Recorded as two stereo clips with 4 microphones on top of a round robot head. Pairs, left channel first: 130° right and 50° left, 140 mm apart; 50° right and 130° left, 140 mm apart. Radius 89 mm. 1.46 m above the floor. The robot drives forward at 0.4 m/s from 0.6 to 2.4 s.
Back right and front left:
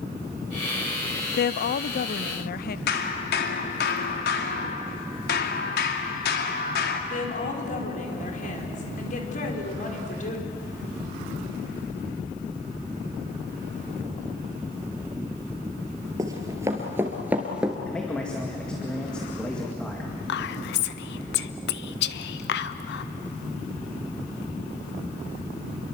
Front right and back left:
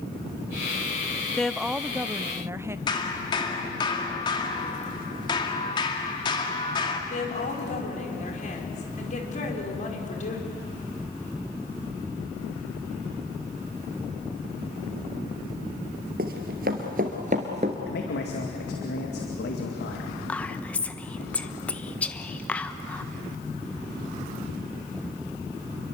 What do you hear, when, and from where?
1.4 s a woman speaking: 135° right, 0.5 m; by 2.8 s 155° right, 0.9 m
2.9 s hammering: 110° right, 2 m
7.1 s a woman speaking: 90° right, 4.5 m
16.2 s running footsteps: 115° left, 2 m; by 17.8 s 135° left, 1.6 m
17.9 s a man speaking: 45° right, 2.5 m
20.3 s whispering: 130° right, 1.2 m